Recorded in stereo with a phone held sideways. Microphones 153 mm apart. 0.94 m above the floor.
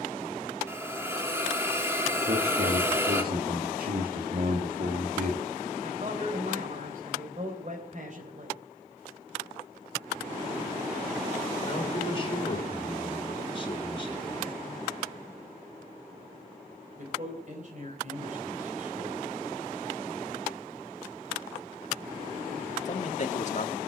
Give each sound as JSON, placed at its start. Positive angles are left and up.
{"t": 0.7, "sound": "a hiss", "side_deg": -15, "distance_m": 2.5}
{"t": 2.2, "sound": "a man speaking", "side_deg": -70, "distance_m": 2.0}
{"t": 5.8, "sound": "a man speaking", "side_deg": -50, "distance_m": 3.5}
{"t": 11.7, "sound": "a man speaking", "side_deg": 35, "distance_m": 4.0}
{"t": 17.0, "sound": "a man speaking", "side_deg": -55, "distance_m": 3.5}
{"t": 22.9, "sound": "a man speaking", "side_deg": 50, "distance_m": 1.8}